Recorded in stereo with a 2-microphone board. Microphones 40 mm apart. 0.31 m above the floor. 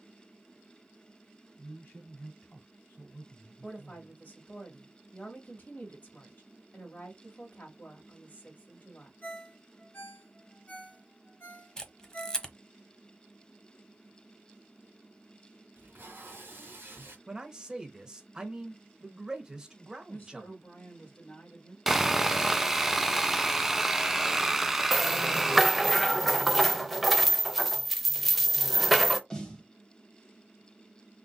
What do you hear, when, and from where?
1.6 s a man speaking: 40° left (ahead or behind), 2.5 m
3.6 s a woman speaking: 35° left (ahead or behind), 1.9 m
9.2 s a ringtone: 50° left (ahead or behind), 1.7 m
11.8 s a camera shutter: 15° left (ahead or behind), 0.8 m
15.8 s tape being pulled: 60° right (ahead or behind), 1.4 m
17.3 s a man speaking: 20° right (ahead or behind), 0.9 m
20.1 s a woman speaking: 35° left (ahead or behind), 1.7 m
21.9 s sawing: 5° right (ahead or behind), 0.5 m
24.9 s a rattle: centre (ahead or behind), 0.6 m
29.3 s a snare drum: 10° left (ahead or behind), 1.5 m